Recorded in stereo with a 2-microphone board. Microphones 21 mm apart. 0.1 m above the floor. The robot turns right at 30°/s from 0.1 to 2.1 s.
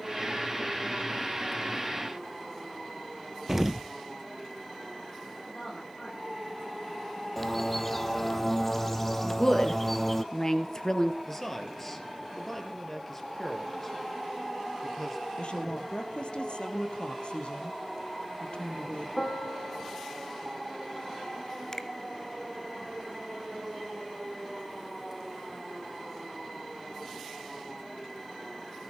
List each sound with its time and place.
3.5 s an explosion: 15° right (ahead or behind), 0.7 m
5.5 s a woman speaking: 50° left (ahead or behind), 8 m
7.4 s a bird: 10° left (ahead or behind), 0.8 m
9.2 s a woman speaking: 30° left (ahead or behind), 2 m
11.2 s a man speaking: 15° left (ahead or behind), 2.5 m
15.4 s a woman speaking: 60° left (ahead or behind), 2.5 m
19.2 s a piano: 50° left (ahead or behind), 4 m
21.7 s a finger snap: 30° left (ahead or behind), 1.0 m